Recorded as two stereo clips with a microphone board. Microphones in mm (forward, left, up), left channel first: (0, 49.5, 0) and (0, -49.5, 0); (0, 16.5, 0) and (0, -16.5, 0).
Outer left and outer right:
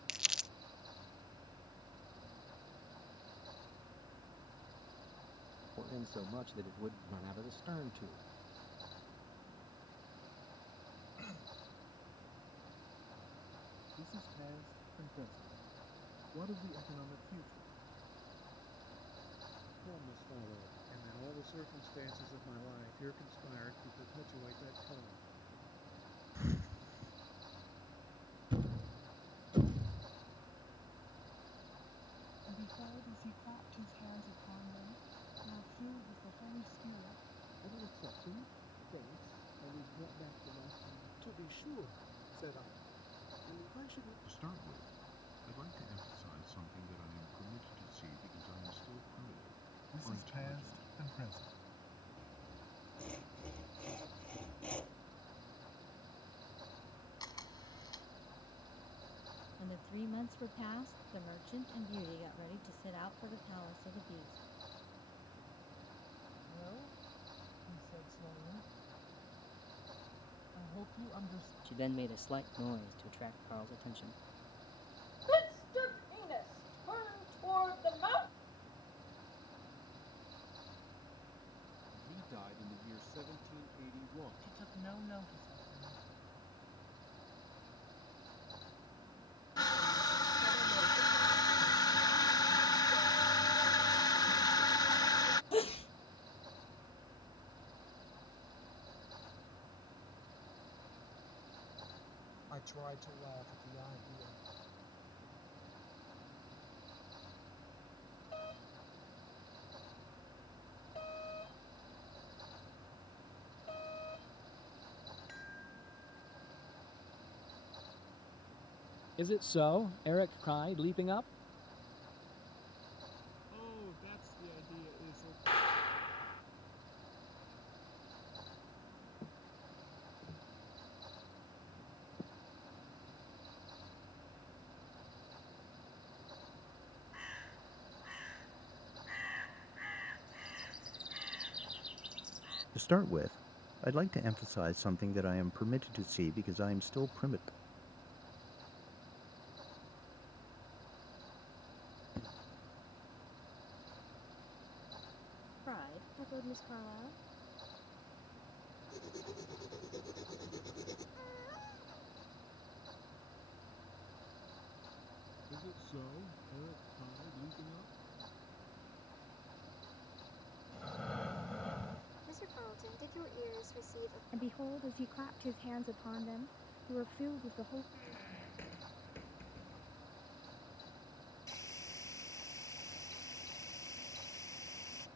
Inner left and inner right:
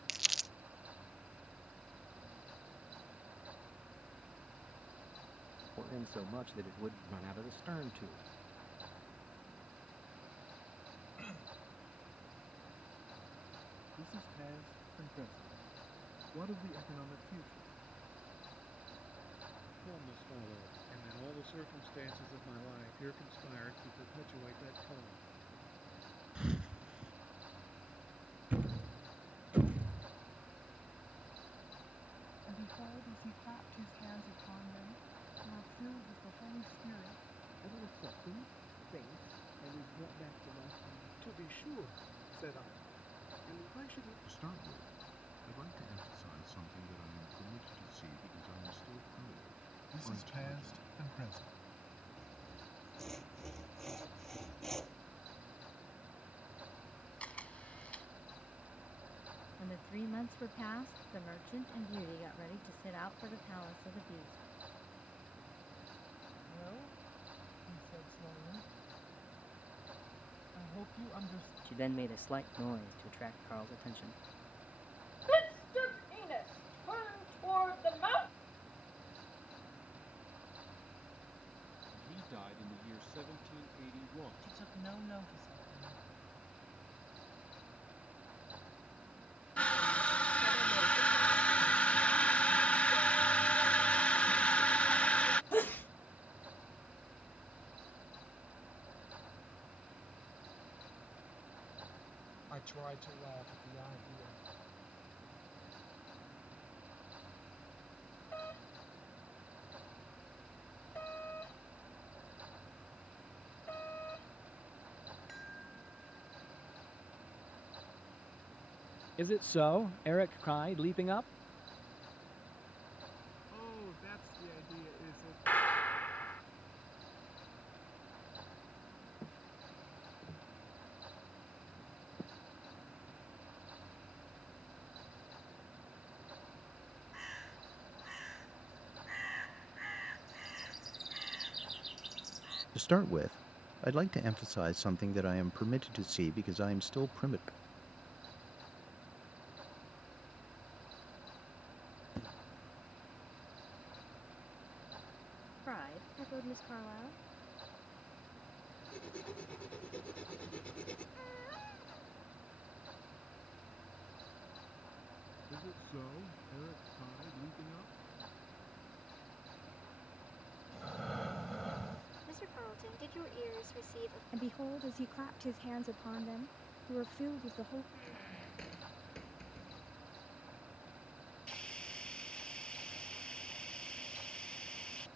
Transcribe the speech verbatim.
Pour in so much that it would run out of the stern tube. This is past and present. What is the economic future? Poem is followed, and then all the circumstances of my life here conspired to perpetuate that poem. And behold, as he clapped his hands upon them, they were filled with the Holy Spirit. There was something faint, and we brought back the last one. To be sure, said I. And why should it? To start with, I'd like to emphasize something that I am permitted to see because I am still primitive. This or is intelligent. Past and present. When the three months were past, the merchant and Beauty got ready to set out for the palace of the Beast. Well, he said slowly, I hope you understand. She then made a slight noise to attract Carl's attention. Mister Penis, turn toward the mountain! And he died in the year seventeen eighty-one. She took no notice of him. I tried to laugh at the idea. Is it so? Eric cried, leaping up. Oh, that's the idea, is it? To start with, I'd like to emphasize something that I am permitted to see because I am still primitive. Pride, echoed Miss Carlyle. Is it so? Eric cried, leaping up. Mister Carlton, did your ears receive a... And behold, as he clapped his hands upon them, they were filled with the Holy Spirit.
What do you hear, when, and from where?
0.1 s crumpling: 5° right (ahead or behind)
5.8 s a man speaking: 50° right (ahead or behind)
11.2 s throat clearing: 30° left (ahead or behind)
14.0 s a man speaking: 60° right (ahead or behind)
19.9 s a man speaking: 35° left (ahead or behind)
26.4 s a thud: 30° right (ahead or behind)
28.5 s a thud: 50° right (ahead or behind)
32.5 s a woman speaking: 80° left
37.6 s a man speaking: 50° left (ahead or behind)
41.2 s a man speaking: 55° left (ahead or behind)
44.2 s a man speaking: 5° right (ahead or behind)
49.9 s a man speaking: 20° left (ahead or behind)
52.2 s sawing: 15° left (ahead or behind)
57.2 s a camera shutter: 40° left (ahead or behind)
59.6 s a woman speaking: 70° left (ahead or behind)
66.5 s a woman speaking: 45° left (ahead or behind)
71.7 s a man speaking: 65° left (ahead or behind)
75.3 s a shout: 45° left (ahead or behind)
81.9 s a man speaking: 30° right (ahead or behind)
84.4 s a woman speaking: 10° left (ahead or behind)
89.6 s crushing: 40° left (ahead or behind)
95.5 s a sneeze: 75° left (ahead or behind)
102.5 s a woman speaking: 40° left (ahead or behind)
108.3 s a doorbell: 80° left
115.3 s a chime: 5° right (ahead or behind)
119.2 s a man speaking: 55° left (ahead or behind)
123.5 s a woman speaking: 75° left (ahead or behind)
125.5 s a gunshot: 65° left (ahead or behind)
129.2 s footsteps: 80° left; by 132.2 s 75° left (ahead or behind)
137.1 s a bird: 10° right (ahead or behind)
142.8 s a man speaking: 20° right (ahead or behind)
147.5 s a clap: 65° left (ahead or behind)
152.2 s an explosion: 20° right (ahead or behind)
155.7 s a woman speaking: 55° left (ahead or behind)
158.9 s writing: 45° left (ahead or behind)
161.2 s a baby crying: 40° left (ahead or behind)
165.5 s a man speaking: 75° left (ahead or behind)
170.7 s breathing: 5° left (ahead or behind)
172.3 s a woman speaking: 35° left (ahead or behind)
174.3 s a woman speaking: 15° left (ahead or behind)
177.9 s a squeak: 20° left (ahead or behind)
181.5 s frying: 30° left (ahead or behind)